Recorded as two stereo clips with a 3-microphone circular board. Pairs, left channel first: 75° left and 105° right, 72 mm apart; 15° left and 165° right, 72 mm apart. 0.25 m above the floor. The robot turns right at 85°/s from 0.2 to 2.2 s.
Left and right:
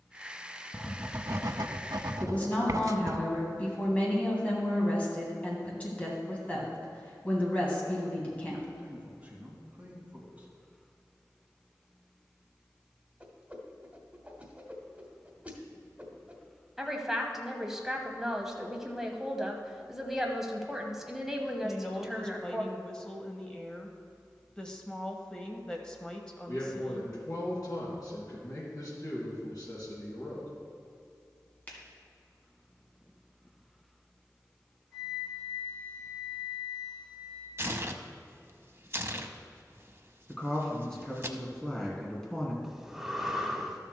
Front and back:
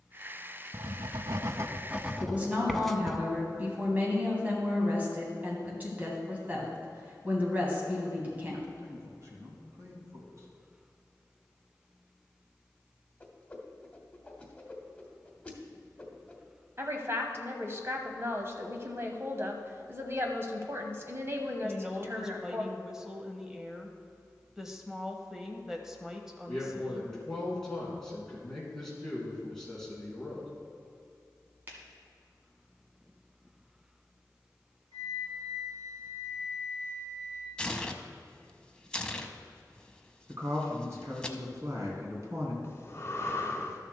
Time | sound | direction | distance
0.7 | writing | 165° left | 0.5 m
2.2 | a woman speaking | 135° left | 2 m
8.8 | a man speaking | 170° right | 2 m
13.2 | a whoosh | 50° right | 1.2 m
16.8 | a woman speaking | 170° left | 1.2 m
21.6 | a woman speaking | 125° left | 0.9 m
26.5 | a man speaking | 95° left | 3 m
31.7 | a finger snap | 135° left | 1.7 m
34.9 | a flute | 165° left | 1.8 m
37.6 | tearing paper | 60° right | 0.6 m
40.3 | a woman speaking | 150° left | 2.5 m
42.6 | breathing | 20° right | 1.0 m